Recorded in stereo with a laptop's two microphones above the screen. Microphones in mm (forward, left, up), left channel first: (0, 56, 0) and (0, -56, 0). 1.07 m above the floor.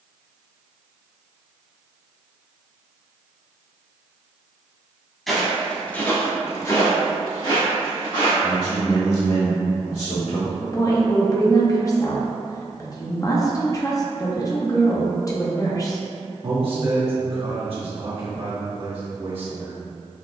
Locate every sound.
5.3 s footsteps: centre (ahead or behind), 1.1 m; by 8.3 s 45° left (ahead or behind), 1.7 m
8.4 s a man speaking: 70° left (ahead or behind), 1.8 m
10.6 s a woman speaking: 30° left (ahead or behind), 0.5 m
16.4 s a man speaking: 55° right (ahead or behind), 1.1 m